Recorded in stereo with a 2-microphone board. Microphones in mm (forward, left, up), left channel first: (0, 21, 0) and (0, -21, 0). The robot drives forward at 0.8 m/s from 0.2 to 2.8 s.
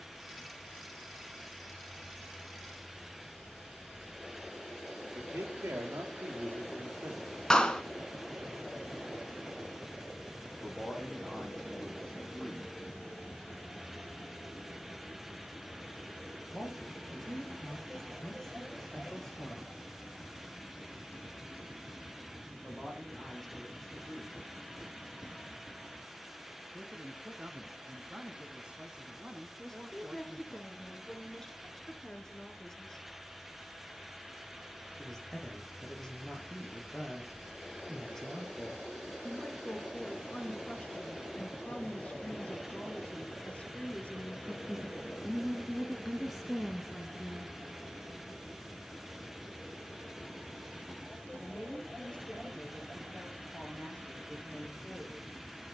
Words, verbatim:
So take care not to use it in sitting. Avoid on three. Also, if you have let's have a special smile. The body on three. Take it in a quick oven and garnish it with slices of lemon, twist or fork and fork. When you wish extra pounds in all business. It is evident that it was not easily burned. He had to work there. The might go forth unquestioned, and from the streams of quality as free as in it is anyone here that understands like me. A million three standard of the Paul Matthew is made forward.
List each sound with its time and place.
5.2 s a man speaking: 70° right (ahead or behind), 3 m
7.5 s a clap: 15° left (ahead or behind), 1.5 m
10.4 s a man speaking: 5° left (ahead or behind), 8 m
16.5 s a man speaking: 5° left (ahead or behind), 7.5 m
22.5 s a man speaking: centre (ahead or behind), 7.5 m
26.7 s a man speaking: 25° right (ahead or behind), 1.4 m
29.6 s a woman speaking: 10° left (ahead or behind), 2 m
35.0 s a man speaking: 10° left (ahead or behind), 3.5 m
39.2 s a woman speaking: 30° left (ahead or behind), 2 m
44.5 s a woman speaking: 5° right (ahead or behind), 1.4 m
51.4 s a woman speaking: 20° left (ahead or behind), 7 m